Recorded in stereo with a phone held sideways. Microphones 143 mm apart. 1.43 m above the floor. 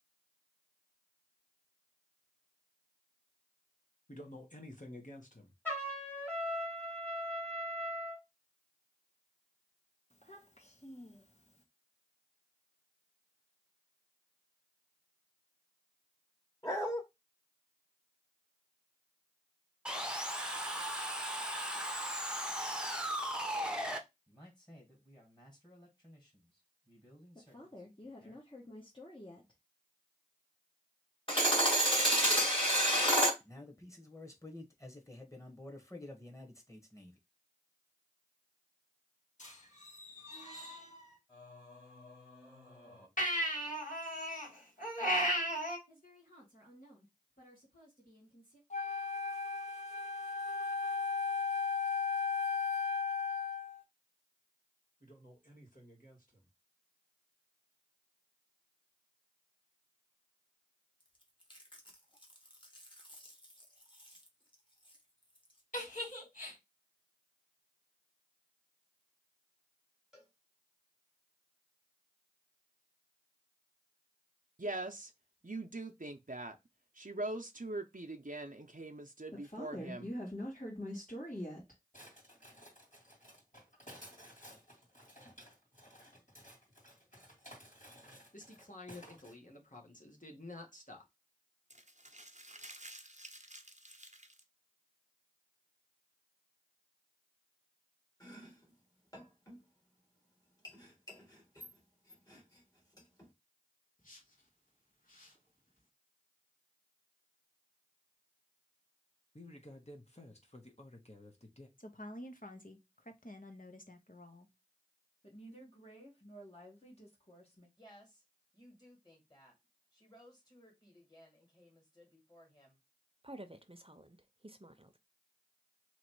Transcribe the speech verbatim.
We don't know anything against him. Puppy. You might say that we are master electronicians, rebuilding circuits. But Father, you have not heard my story yet. Now the pieces were as brilliant as if they had been on board a frigate of the United States Navy. His very haunts are unknown, but are supposed to be inconceivable. We don't know anything against him. Yes, you do think that. She rose to her feet again and came and stood but before Father, him. You have not heard my story yet. This decline of Italy and the provinces did not stop. We regard them first for the oracle of the dead. So Polly and Phronsie crept in unnoticed after all. But neither grave nor lively discourse may... Yes, you do think that. She rose to her feet again and came and stood before him. Part of it, Miss Holland. He smiled.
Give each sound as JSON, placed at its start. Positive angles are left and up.
{"t": 4.1, "sound": "a man speaking", "side_deg": 65, "distance_m": 1.1}
{"t": 5.7, "sound": "a trumpet", "side_deg": 10, "distance_m": 1.3}
{"t": 10.1, "sound": "a child speaking", "side_deg": 50, "distance_m": 1.1}
{"t": 16.6, "sound": "a dog barking", "side_deg": 25, "distance_m": 1.2}
{"t": 19.9, "sound": "sawing", "side_deg": -5, "distance_m": 0.7}
{"t": 24.3, "sound": "a man speaking", "side_deg": 30, "distance_m": 2.0}
{"t": 27.4, "sound": "a woman speaking", "side_deg": 35, "distance_m": 0.9}
{"t": 31.3, "sound": "hammering", "side_deg": 40, "distance_m": 1.9}
{"t": 33.4, "sound": "a man speaking", "side_deg": 20, "distance_m": 1.1}
{"t": 39.4, "sound": "a squeak", "side_deg": 60, "distance_m": 1.5}
{"t": 41.3, "sound": "singing", "side_deg": 25, "distance_m": 2.0}
{"t": 43.2, "sound": "a baby crying", "side_deg": 75, "distance_m": 2.5}
{"t": 45.9, "sound": "a woman speaking", "side_deg": 85, "distance_m": 1.7}
{"t": 48.7, "sound": "a flute", "side_deg": 55, "distance_m": 1.2}
{"t": 55.0, "sound": "a man speaking", "side_deg": 75, "distance_m": 2.5}
{"t": 61.0, "sound": "chewing", "side_deg": 35, "distance_m": 1.1}
{"t": 65.7, "sound": "a giggle", "side_deg": 70, "distance_m": 2.5}
{"t": 70.1, "sound": "a cowbell", "side_deg": -5, "distance_m": 1.3}
{"t": 74.6, "sound": "a woman speaking", "side_deg": -75, "distance_m": 0.5}
{"t": 79.3, "sound": "a woman speaking", "side_deg": 65, "distance_m": 2.0}
{"t": 81.9, "sound": "a drawer", "side_deg": 65, "distance_m": 2.5}
{"t": 88.3, "sound": "a man speaking", "side_deg": 70, "distance_m": 1.2}
{"t": 91.7, "sound": "crumpling", "side_deg": -55, "distance_m": 0.7}
{"t": 98.2, "sound": "chopping", "side_deg": 25, "distance_m": 1.4}
{"t": 104.0, "sound": "a whoosh", "side_deg": 70, "distance_m": 1.8}
{"t": 109.3, "sound": "a man speaking", "side_deg": 50, "distance_m": 0.9}
{"t": 111.8, "sound": "a woman speaking", "side_deg": 75, "distance_m": 0.8}
{"t": 115.2, "sound": "a woman speaking", "side_deg": 45, "distance_m": 1.4}
{"t": 117.8, "sound": "a woman speaking", "side_deg": 30, "distance_m": 1.9}
{"t": 123.2, "sound": "a woman speaking", "side_deg": -40, "distance_m": 0.6}